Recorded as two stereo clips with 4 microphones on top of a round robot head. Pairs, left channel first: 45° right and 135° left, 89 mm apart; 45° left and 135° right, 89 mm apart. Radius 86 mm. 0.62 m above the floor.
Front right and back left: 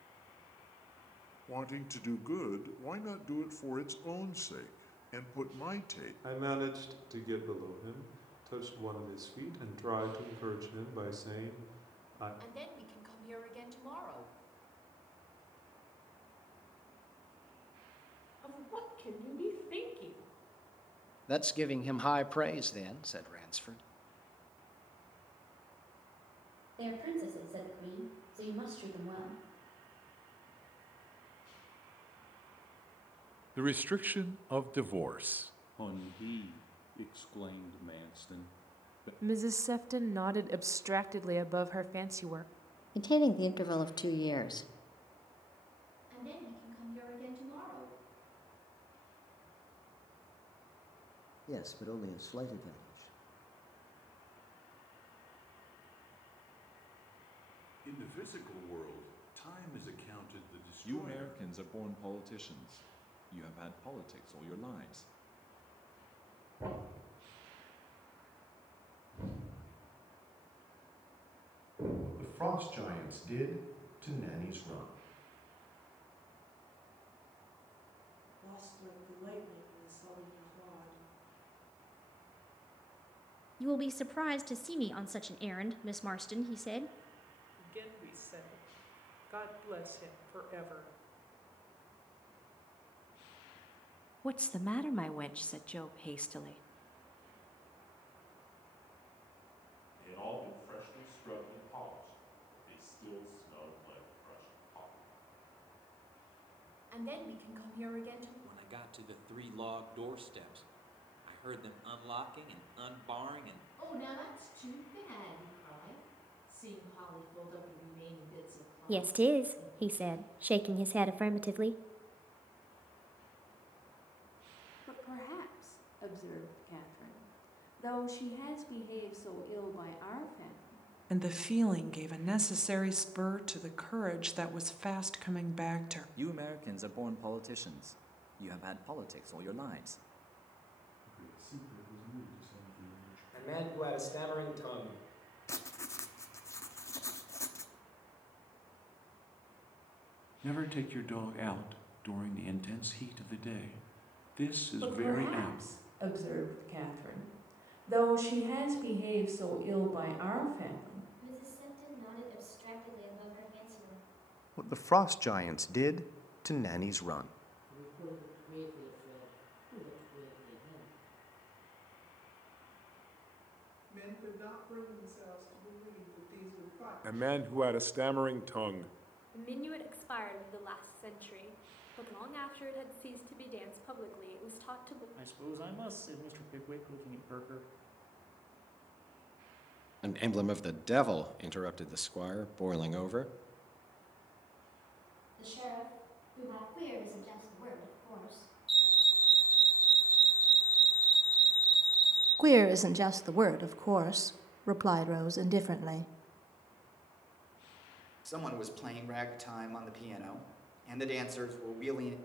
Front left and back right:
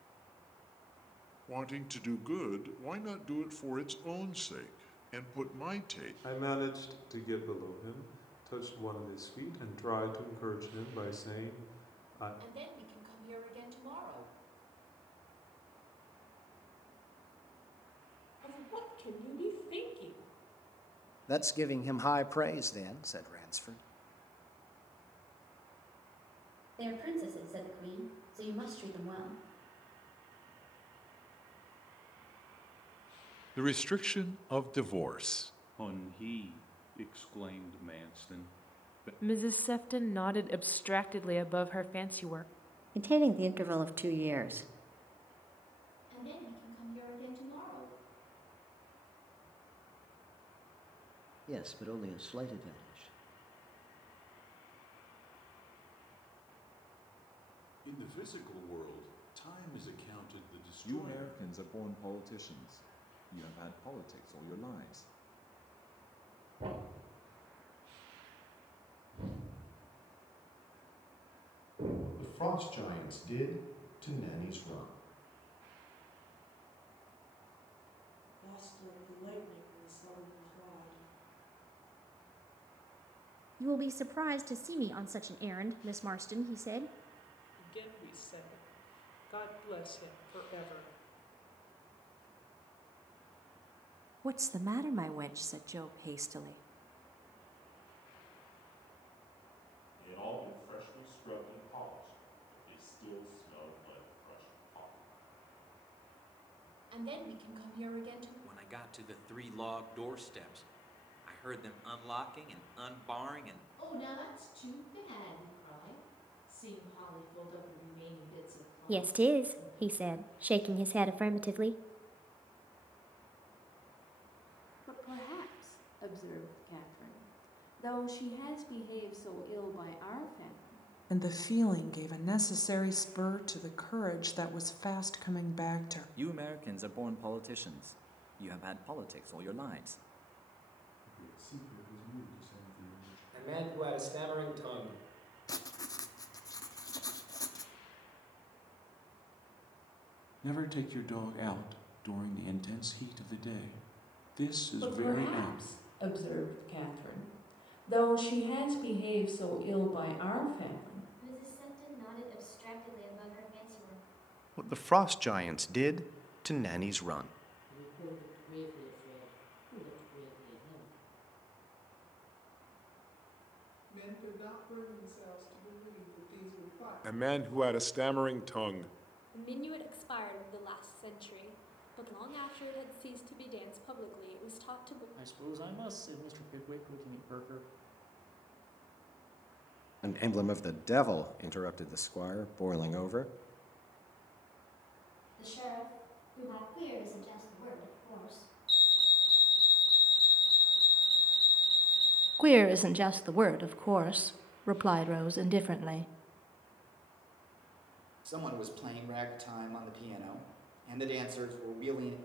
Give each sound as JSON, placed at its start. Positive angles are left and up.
{"t": 1.5, "sound": "a man speaking", "azimuth_deg": -40, "distance_m": 0.9}
{"t": 6.2, "sound": "a man speaking", "azimuth_deg": 90, "distance_m": 2.0}
{"t": 12.4, "sound": "a woman speaking", "azimuth_deg": -135, "distance_m": 2.5}
{"t": 18.4, "sound": "a woman speaking", "azimuth_deg": 30, "distance_m": 2.5}
{"t": 21.3, "sound": "a man speaking", "azimuth_deg": 25, "distance_m": 0.6}
{"t": 26.8, "sound": "a woman speaking", "azimuth_deg": 175, "distance_m": 3.0}
{"t": 33.6, "sound": "a man speaking", "azimuth_deg": 115, "distance_m": 0.5}
{"t": 35.8, "sound": "a man speaking", "azimuth_deg": -30, "distance_m": 0.8}
{"t": 39.2, "sound": "a woman speaking", "azimuth_deg": 105, "distance_m": 0.7}
{"t": 43.0, "sound": "a woman speaking", "azimuth_deg": -75, "distance_m": 0.9}
{"t": 46.1, "sound": "a woman speaking", "azimuth_deg": 55, "distance_m": 8.5}
{"t": 51.5, "sound": "a man speaking", "azimuth_deg": -60, "distance_m": 0.8}
{"t": 57.9, "sound": "a man speaking", "azimuth_deg": 20, "distance_m": 2.0}
{"t": 60.8, "sound": "a man speaking", "azimuth_deg": 35, "distance_m": 0.8}
{"t": 66.6, "sound": "a thud", "azimuth_deg": -160, "distance_m": 5.5}
{"t": 72.0, "sound": "a man speaking", "azimuth_deg": 60, "distance_m": 5.0}
{"t": 78.4, "sound": "a woman speaking", "azimuth_deg": 60, "distance_m": 8.5}
{"t": 83.6, "sound": "a woman speaking", "azimuth_deg": -130, "distance_m": 0.7}
{"t": 87.6, "sound": "a woman speaking", "azimuth_deg": 65, "distance_m": 1.7}
{"t": 94.2, "sound": "a woman speaking", "azimuth_deg": -115, "distance_m": 0.8}
{"t": 100.0, "sound": "a man speaking", "azimuth_deg": 20, "distance_m": 6.0}
{"t": 106.9, "sound": "a woman speaking", "azimuth_deg": -160, "distance_m": 3.0}
{"t": 108.4, "sound": "a man speaking", "azimuth_deg": 135, "distance_m": 1.5}
{"t": 113.8, "sound": "a woman speaking", "azimuth_deg": 25, "distance_m": 7.0}
{"t": 118.9, "sound": "a woman speaking", "azimuth_deg": 180, "distance_m": 0.6}
{"t": 124.9, "sound": "a woman speaking", "azimuth_deg": 5, "distance_m": 1.7}
{"t": 131.1, "sound": "a woman speaking", "azimuth_deg": 55, "distance_m": 1.1}
{"t": 136.2, "sound": "a man speaking", "azimuth_deg": 175, "distance_m": 0.8}
{"t": 141.1, "sound": "a man speaking", "azimuth_deg": 60, "distance_m": 7.5}
{"t": 143.3, "sound": "a man speaking", "azimuth_deg": -100, "distance_m": 3.0}
{"t": 145.5, "sound": "writing", "azimuth_deg": 5, "distance_m": 1.1}
{"t": 150.4, "sound": "a man speaking", "azimuth_deg": 20, "distance_m": 1.4}
{"t": 154.8, "sound": "a woman speaking", "azimuth_deg": 75, "distance_m": 3.5}
{"t": 161.2, "sound": "a woman speaking", "azimuth_deg": 125, "distance_m": 5.0}
{"t": 164.6, "sound": "a man speaking", "azimuth_deg": -45, "distance_m": 0.6}
{"t": 167.7, "sound": "a woman speaking", "azimuth_deg": 60, "distance_m": 8.0}
{"t": 173.9, "sound": "a woman speaking", "azimuth_deg": 65, "distance_m": 9.0}
{"t": 177.0, "sound": "a man speaking", "azimuth_deg": 140, "distance_m": 0.6}
{"t": 179.3, "sound": "a woman speaking", "azimuth_deg": 25, "distance_m": 1.6}
{"t": 185.2, "sound": "a man speaking", "azimuth_deg": -165, "distance_m": 1.7}
{"t": 190.0, "sound": "a man speaking", "azimuth_deg": 50, "distance_m": 0.6}
{"t": 195.4, "sound": "a woman speaking", "azimuth_deg": 90, "distance_m": 6.0}
{"t": 196.7, "sound": "a woman speaking", "azimuth_deg": 25, "distance_m": 5.5}
{"t": 198.7, "sound": "a fire alarm", "azimuth_deg": -140, "distance_m": 4.0}
{"t": 202.4, "sound": "a woman speaking", "azimuth_deg": 160, "distance_m": 0.6}
{"t": 208.2, "sound": "a man speaking", "azimuth_deg": -135, "distance_m": 2.5}